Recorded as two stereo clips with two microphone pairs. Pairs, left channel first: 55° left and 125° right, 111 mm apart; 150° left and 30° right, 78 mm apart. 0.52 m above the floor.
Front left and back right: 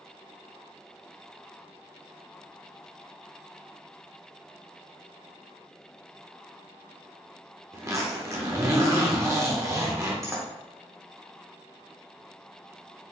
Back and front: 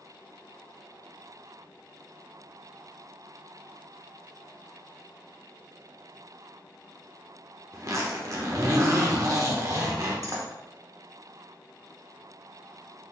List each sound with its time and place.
7.7 s a zipper: 70° right, 0.8 m